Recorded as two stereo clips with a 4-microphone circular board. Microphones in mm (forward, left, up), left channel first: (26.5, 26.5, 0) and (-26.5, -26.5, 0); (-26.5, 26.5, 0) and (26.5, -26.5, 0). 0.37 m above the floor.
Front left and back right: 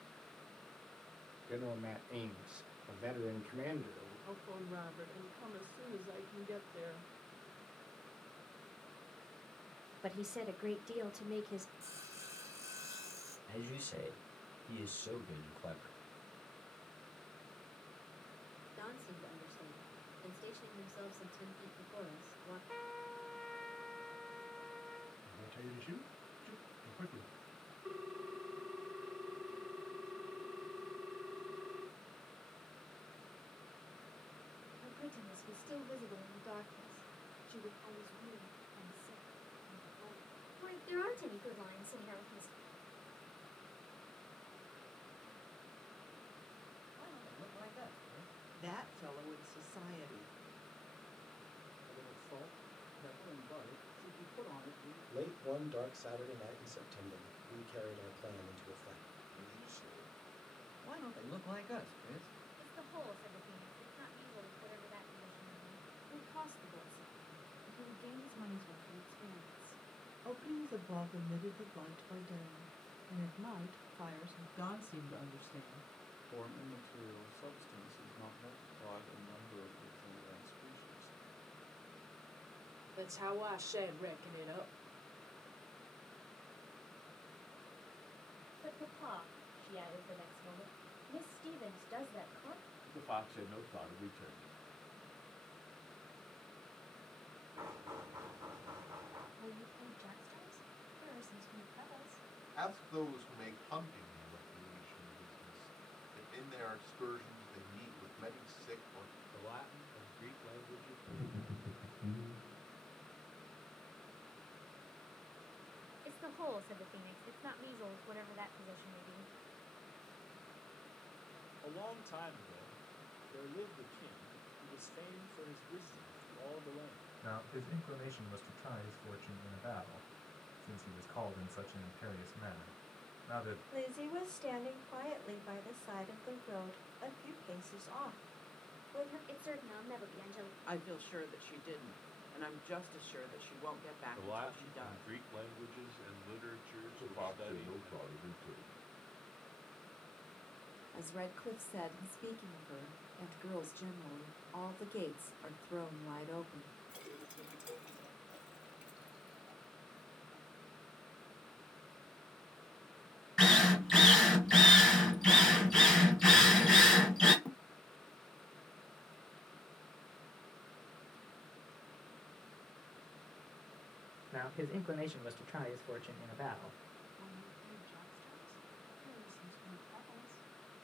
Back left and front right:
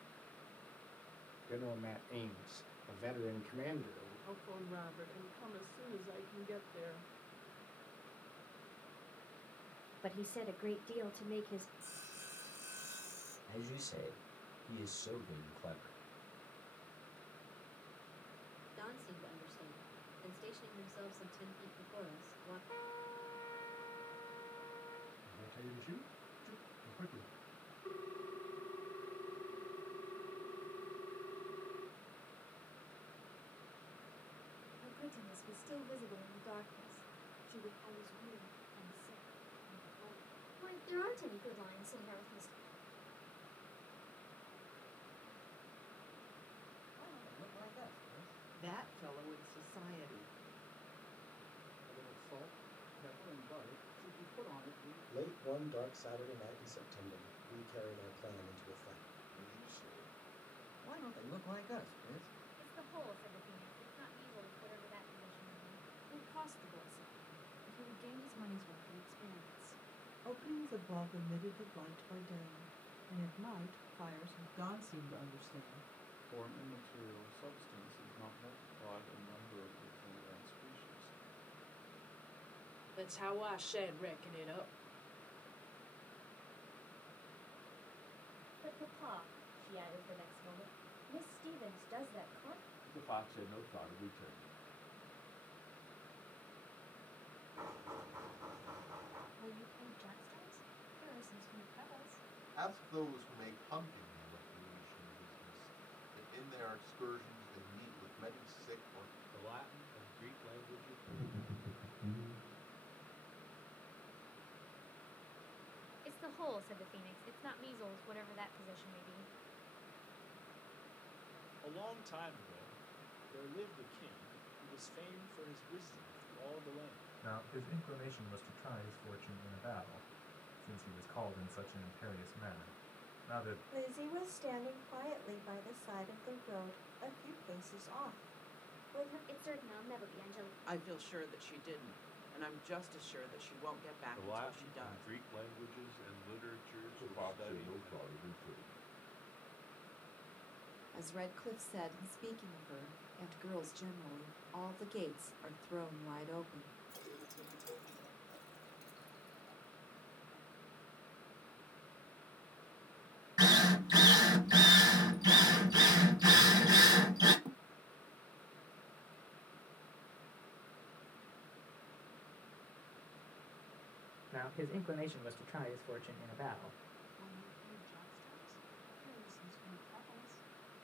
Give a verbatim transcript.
General Matt Ames, a veteran commander. I'll phone Robert and come as soon as I can get there. But he said a great deal to make his... As you say, he is so good and clever. Don seemed to understand, and stationing themselves some ten feet before us, walked... Did I tell you to shoot? Shoot, quickly. Her prettiness was still visible in the darkness. She was always weary and sick and cold. Why, there aren't any good lines in Americans. Look like that, huh? That fellow in society. A little salt, pepper, and butter should be put on it. Late one dark Saturday night in September, we carried our plan into effect. Why don't they look like us, Chris? It's the hole, said the Phoenix. It's not usual to put under that condition. It would cost the boy something. If he would gain his money's worth in experience. Opening the bulb emitted the light by day, and at night, fires have Don seemed to understand. Form and material substance is not multiplied in number of different species. That's how I should reckon it up. But Papa, she added the next moment, Miss Stevens does that cut? The fox had no thought of returning. Will you play jackstones? Harrison's new pedals. Ask those who make pumpkin what the nation business. That in their excursions they meet with many sick or the Latin and Greek languages. It's the whole, said the Phoenix. It's not measles, whatever that position may be. A long time ago, there lived a king who was famed for his wisdom to all the land. Now, his inclination was to try his fortune in a battle, since he was called in such an imperious manner. Now that Lizzie was standing quietly by the side of the road, a few paces off. With her, it's certain I'll never be Angelica. I feel sure that she didn't, and I'm just as sure that she won't get back the until Latin she does. The Greek languages and literatures were studied. No As Redcliffe said in speaking of her, and girls generally, all the gates are thrown wide open. Now, his inclination was to try his fortune in a battle.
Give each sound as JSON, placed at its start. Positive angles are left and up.
{"t": 1.5, "sound": "a man speaking", "azimuth_deg": 145, "distance_m": 1.3}
{"t": 4.2, "sound": "a woman speaking", "azimuth_deg": -90, "distance_m": 0.9}
{"t": 10.0, "sound": "a woman speaking", "azimuth_deg": 150, "distance_m": 1.1}
{"t": 11.8, "sound": "sawing", "azimuth_deg": -100, "distance_m": 2.5}
{"t": 13.5, "sound": "a man speaking", "azimuth_deg": 105, "distance_m": 1.8}
{"t": 18.8, "sound": "a woman speaking", "azimuth_deg": 30, "distance_m": 1.5}
{"t": 22.7, "sound": "a trumpet", "azimuth_deg": 135, "distance_m": 0.6}
{"t": 25.2, "sound": "a man speaking", "azimuth_deg": 115, "distance_m": 2.0}
{"t": 27.9, "sound": "a ringtone", "azimuth_deg": 145, "distance_m": 1.0}
{"t": 34.8, "sound": "a woman speaking", "azimuth_deg": 100, "distance_m": 1.1}
{"t": 37.8, "sound": "a woman speaking", "azimuth_deg": -100, "distance_m": 1.4}
{"t": 40.6, "sound": "a woman speaking", "azimuth_deg": 105, "distance_m": 2.0}
{"t": 47.0, "sound": "a man speaking", "azimuth_deg": 110, "distance_m": 2.0}
{"t": 48.5, "sound": "a woman speaking", "azimuth_deg": -75, "distance_m": 0.8}
{"t": 51.9, "sound": "a man speaking", "azimuth_deg": 25, "distance_m": 1.0}
{"t": 55.1, "sound": "a man speaking", "azimuth_deg": 135, "distance_m": 2.0}
{"t": 59.3, "sound": "a man speaking", "azimuth_deg": -100, "distance_m": 1.9}
{"t": 60.8, "sound": "a man speaking", "azimuth_deg": 120, "distance_m": 1.6}
{"t": 62.6, "sound": "a woman speaking", "azimuth_deg": -95, "distance_m": 1.4}
{"t": 66.0, "sound": "a woman speaking", "azimuth_deg": 40, "distance_m": 1.2}
{"t": 70.2, "sound": "a woman speaking", "azimuth_deg": -80, "distance_m": 1.0}
{"t": 74.6, "sound": "a woman speaking", "azimuth_deg": -10, "distance_m": 1.6}
{"t": 76.3, "sound": "a man speaking", "azimuth_deg": 70, "distance_m": 1.4}
{"t": 83.0, "sound": "a woman speaking", "azimuth_deg": -125, "distance_m": 1.2}
{"t": 88.6, "sound": "a woman speaking", "azimuth_deg": -15, "distance_m": 1.5}
{"t": 92.9, "sound": "a man speaking", "azimuth_deg": 135, "distance_m": 2.0}
{"t": 97.6, "sound": "knocking", "azimuth_deg": -90, "distance_m": 1.8}
{"t": 99.4, "sound": "a woman speaking", "azimuth_deg": -95, "distance_m": 2.5}
{"t": 102.5, "sound": "a man speaking", "azimuth_deg": -35, "distance_m": 2.0}
{"t": 109.3, "sound": "a man speaking", "azimuth_deg": 15, "distance_m": 1.4}
{"t": 111.1, "sound": "laughter", "azimuth_deg": -55, "distance_m": 1.8}
{"t": 116.0, "sound": "a woman speaking", "azimuth_deg": -135, "distance_m": 0.9}
{"t": 121.6, "sound": "a man speaking", "azimuth_deg": 50, "distance_m": 0.9}
{"t": 127.2, "sound": "a man speaking", "azimuth_deg": 80, "distance_m": 2.5}
{"t": 133.7, "sound": "a woman speaking", "azimuth_deg": -35, "distance_m": 1.6}
{"t": 139.3, "sound": "a woman speaking", "azimuth_deg": -90, "distance_m": 1.0}
{"t": 140.7, "sound": "a woman speaking", "azimuth_deg": 30, "distance_m": 0.9}
{"t": 144.2, "sound": "a man speaking", "azimuth_deg": 170, "distance_m": 1.0}
{"t": 146.9, "sound": "a man speaking", "azimuth_deg": 110, "distance_m": 1.9}
{"t": 150.9, "sound": "a woman speaking", "azimuth_deg": 40, "distance_m": 1.0}
{"t": 156.9, "sound": "a splash", "azimuth_deg": 150, "distance_m": 1.9}
{"t": 163.4, "sound": "a drill", "azimuth_deg": -40, "distance_m": 2.0}
{"t": 167.4, "sound": "a thud", "azimuth_deg": -30, "distance_m": 0.6}
{"t": 174.3, "sound": "a man speaking", "azimuth_deg": -60, "distance_m": 0.9}
{"t": 177.2, "sound": "a woman speaking", "azimuth_deg": -85, "distance_m": 2.0}